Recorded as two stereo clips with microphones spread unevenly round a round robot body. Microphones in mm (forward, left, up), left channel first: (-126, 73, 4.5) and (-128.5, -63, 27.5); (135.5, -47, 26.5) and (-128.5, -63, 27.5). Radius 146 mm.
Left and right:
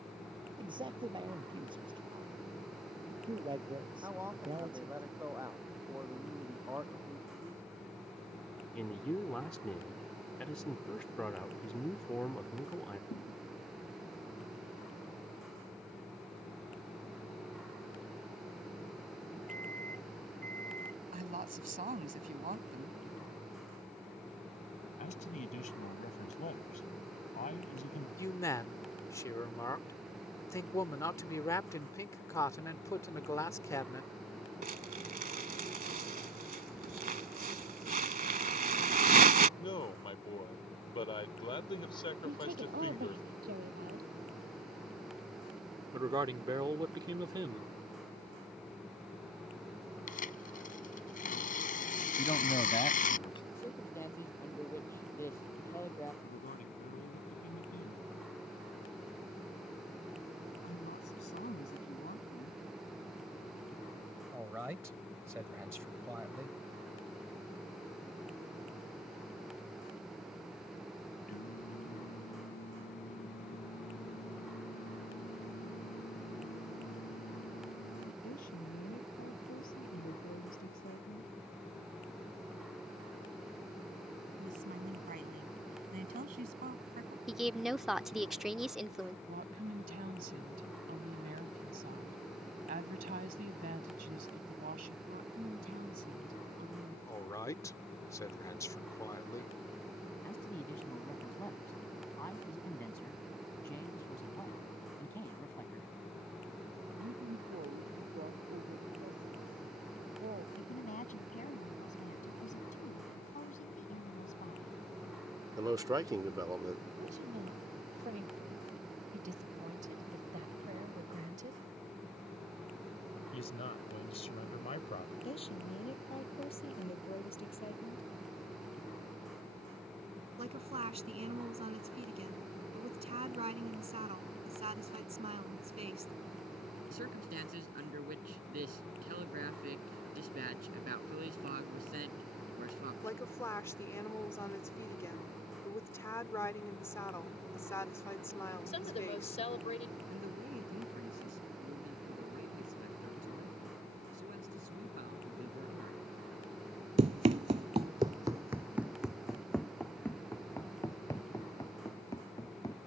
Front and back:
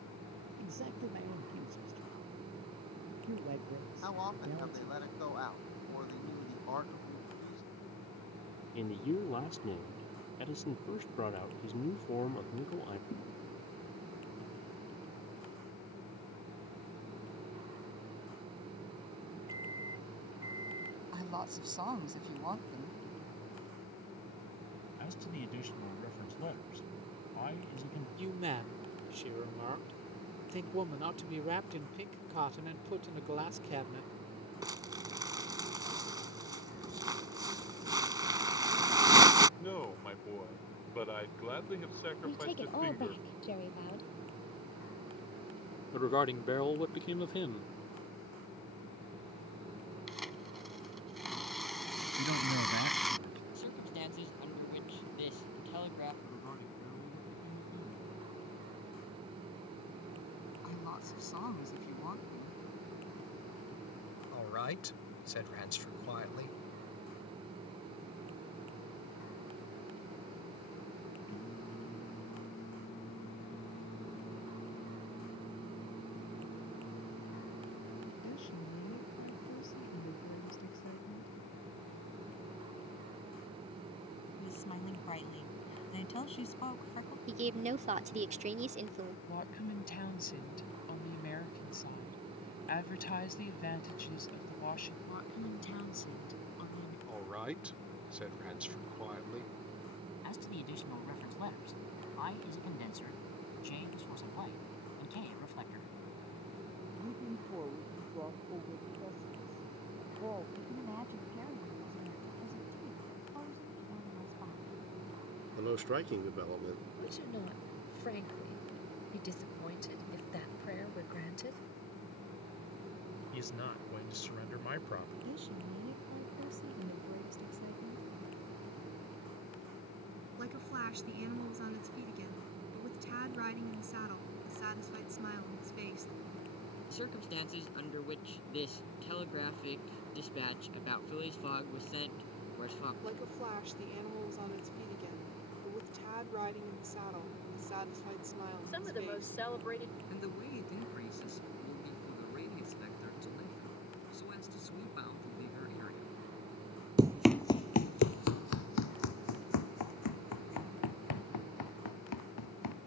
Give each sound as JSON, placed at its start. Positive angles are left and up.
{"t": 0.6, "sound": "a man speaking", "azimuth_deg": -140}
{"t": 4.0, "sound": "a man speaking", "azimuth_deg": -10}
{"t": 8.8, "sound": "a man speaking", "azimuth_deg": 35}
{"t": 13.1, "sound": "a thud", "azimuth_deg": 60}
{"t": 19.5, "sound": "a microwave", "azimuth_deg": -100}
{"t": 21.1, "sound": "a woman speaking", "azimuth_deg": -105}
{"t": 25.0, "sound": "a man speaking", "azimuth_deg": 65}
{"t": 28.2, "sound": "a man speaking", "azimuth_deg": 130}
{"t": 34.6, "sound": "crumpling", "azimuth_deg": -100}
{"t": 39.6, "sound": "a man speaking", "azimuth_deg": 85}
{"t": 42.2, "sound": "a woman speaking", "azimuth_deg": -55}
{"t": 45.9, "sound": "a man speaking", "azimuth_deg": -45}
{"t": 50.1, "sound": "tearing paper", "azimuth_deg": 95}
{"t": 52.2, "sound": "a man speaking", "azimuth_deg": 140}
{"t": 53.5, "sound": "a man speaking", "azimuth_deg": 10}
{"t": 56.2, "sound": "a man speaking", "azimuth_deg": 85}
{"t": 60.6, "sound": "a woman speaking", "azimuth_deg": 35}
{"t": 64.3, "sound": "a man speaking", "azimuth_deg": -10}
{"t": 71.3, "sound": "singing", "azimuth_deg": 80}
{"t": 78.2, "sound": "a woman speaking", "azimuth_deg": 55}
{"t": 84.4, "sound": "a woman speaking", "azimuth_deg": -65}
{"t": 87.3, "sound": "a woman speaking", "azimuth_deg": 165}
{"t": 89.3, "sound": "a woman speaking", "azimuth_deg": -50}
{"t": 95.0, "sound": "a woman speaking", "azimuth_deg": -35}
{"t": 97.1, "sound": "a man speaking", "azimuth_deg": 100}
{"t": 100.2, "sound": "a man speaking", "azimuth_deg": 10}
{"t": 107.0, "sound": "a woman speaking", "azimuth_deg": -95}
{"t": 110.5, "sound": "a woman speaking", "azimuth_deg": 100}
{"t": 115.6, "sound": "a man speaking", "azimuth_deg": -155}
{"t": 117.0, "sound": "a woman speaking", "azimuth_deg": -45}
{"t": 123.3, "sound": "a man speaking", "azimuth_deg": 50}
{"t": 125.2, "sound": "a woman speaking", "azimuth_deg": 130}
{"t": 130.4, "sound": "a woman speaking", "azimuth_deg": -130}
{"t": 136.9, "sound": "a man speaking", "azimuth_deg": -65}
{"t": 143.0, "sound": "a woman speaking", "azimuth_deg": 130}
{"t": 148.7, "sound": "a woman speaking", "azimuth_deg": 85}
{"t": 150.1, "sound": "a man speaking", "azimuth_deg": -45}
{"t": 157.0, "sound": "running footsteps", "azimuth_deg": -105}